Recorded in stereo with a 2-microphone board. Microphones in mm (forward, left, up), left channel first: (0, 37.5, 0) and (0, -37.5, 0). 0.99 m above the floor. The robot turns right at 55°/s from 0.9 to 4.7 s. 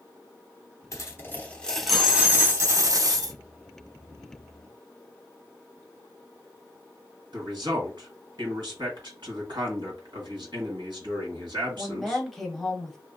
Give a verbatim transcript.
The result, in respect to the conduct of his enemies during his absence... When man came home with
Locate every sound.
0.9 s a dropped coin: 125° left, 0.8 m; by 3.4 s 100° right, 0.8 m
7.3 s a man speaking: 75° right (ahead or behind), 1.8 m
11.8 s a woman speaking: 5° left (ahead or behind), 1.1 m